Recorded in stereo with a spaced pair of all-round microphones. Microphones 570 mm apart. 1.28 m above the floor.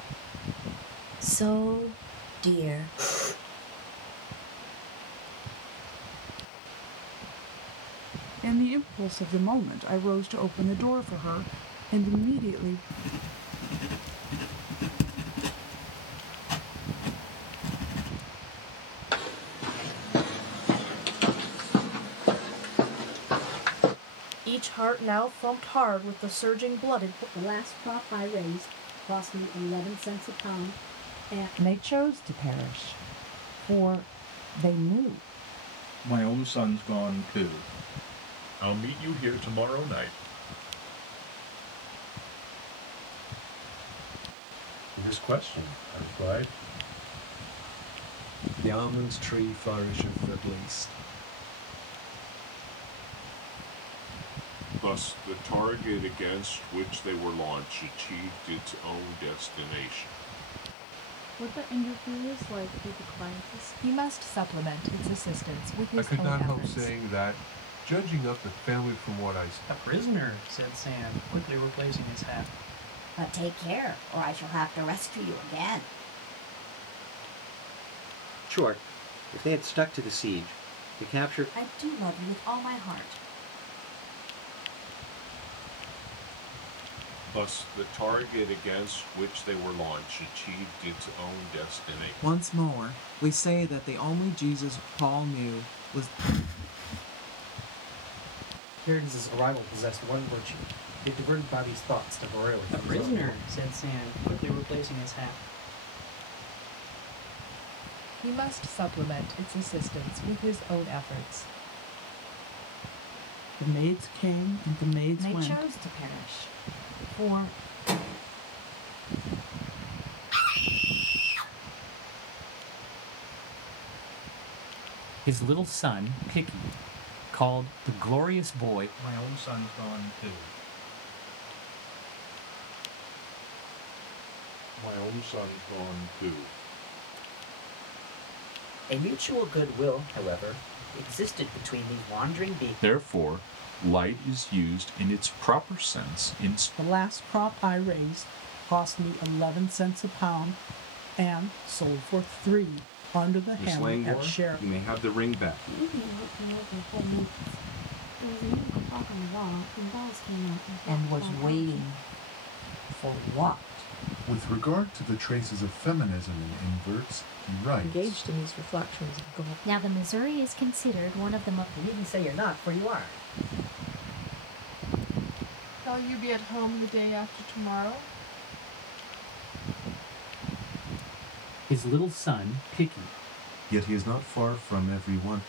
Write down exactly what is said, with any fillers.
So, dear, in the impulse of the moment, I rose to open the door for her, and immediately each heart now thumped hard with the surging blood. The last crop I raised cost me eleven cents a pound, and they chose to perish, for they knew. My own son's gone too. I'll meet you here tomorrow night. For this question, I replied. The almond tree flourisheth at least. Thus, the target against which they were launched achieved its own destination. What the interview is like with the clients, he must supplement its assistance with his own efforts. I could not help saying that, judging up the family from what I saw. A prisoner, said Sam, quickly replacing his hat. But take care, or I shall have to rescue you again. Sure. If they had stuck to the siege, the capture... I do love you with all my heart. Thus, the target against which they were launched achieved its own destiny. Once more, we say that the only Jesus Paul knew was... Carrigan's arrival possessed one virtue. It diverted Bobby's thoughts temporarily. A prisoner, said Sam, quickly replacing his hat. He must supplement its assistance with his own efforts. The maids came and the maids went. They chose to perish. For his little son, Kiki, called the glorious boy. My own son's gone too. My own son's gone too. A mutual goodwill, however, existed between these wandering beings. Therefore, light is used in its proper sense in... The last crop I raised cost me eleven cents a pound and sold for three under the hammer at Sheriff. You may have the ring back. And was waiting for what? With regard to the traces of feminism in inverts, he writes... Engaged in these reflections of gold. Now the Missouri is considered one of the most... You needn't say you're not, for you are. Shall you be at home the day after tomorrow? His little son, Kiki. Yet he is not far from everyone.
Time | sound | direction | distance
1.2 | a woman speaking | 70° right (ahead or behind) | 1.0 m
3.0 | breathing | 70° left (ahead or behind) | 1.3 m
8.4 | a woman speaking | 40° right (ahead or behind) | 0.5 m
12.9 | writing | 45° left (ahead or behind) | 0.7 m
19.1 | footsteps | 10° left (ahead or behind) | 1.4 m
24.5 | a woman speaking | 65° right (ahead or behind) | 0.8 m
27.4 | a woman speaking | 15° right (ahead or behind) | 1.0 m
31.6 | a woman speaking | 60° right (ahead or behind) | 0.6 m
36.0 | a man speaking | 20° left (ahead or behind) | 1.7 m
38.6 | a man speaking | 25° right (ahead or behind) | 1.2 m
45.0 | a man speaking | 85° right | 1.4 m
48.6 | a man speaking | 70° right (ahead or behind) | 1.5 m
54.8 | a man speaking | 40° right (ahead or behind) | 1.2 m
61.4 | a woman speaking | centre (ahead or behind) | 0.7 m
63.8 | a woman speaking | 45° right (ahead or behind) | 0.7 m
66.0 | a man speaking | 60° right (ahead or behind) | 1.5 m
69.7 | a man speaking | 45° right (ahead or behind) | 1.2 m
73.2 | a woman speaking | 50° right (ahead or behind) | 1.0 m
78.5 | a man speaking | 25° right (ahead or behind) | 1.1 m
81.5 | a woman speaking | 35° right (ahead or behind) | 1.2 m
87.3 | a man speaking | 55° right (ahead or behind) | 1.1 m
92.2 | a woman speaking | 30° left (ahead or behind) | 0.7 m
96.2 | a thud | 20° left (ahead or behind) | 0.7 m
98.9 | a man speaking | 45° right (ahead or behind) | 1.5 m
102.7 | a man speaking | 30° left (ahead or behind) | 2 m
108.2 | a woman speaking | 70° right (ahead or behind) | 0.8 m
113.6 | a woman speaking | 35° left (ahead or behind) | 0.6 m
115.2 | a woman speaking | 40° left (ahead or behind) | 0.9 m
117.9 | a microwave | 5° right (ahead or behind) | 1.2 m
120.3 | a scream | 35° left (ahead or behind) | 2 m
125.3 | a man speaking | 50° right (ahead or behind) | 0.6 m
129.0 | a man speaking | 80° left | 2 m
134.8 | a man speaking | 70° left (ahead or behind) | 1.3 m
138.9 | a man speaking | 85° left | 1.6 m
142.8 | a man speaking | 45° right (ahead or behind) | 0.8 m
146.8 | a woman speaking | 45° right (ahead or behind) | 0.6 m
153.6 | a man speaking | 35° left (ahead or behind) | 0.7 m
155.7 | a woman speaking | 35° left (ahead or behind) | 0.8 m
160.9 | a woman speaking | 50° left (ahead or behind) | 0.8 m
164.3 | a man speaking | 90° left | 2 m
167.8 | a woman speaking | 10° left (ahead or behind) | 0.6 m
169.7 | a woman speaking | 45° right (ahead or behind) | 0.8 m
171.8 | a man speaking | 55° left (ahead or behind) | 1.0 m
175.8 | a woman speaking | 50° left (ahead or behind) | 1.0 m
181.7 | a man speaking | 50° left (ahead or behind) | 2.0 m
183.7 | a man speaking | 35° right (ahead or behind) | 1.7 m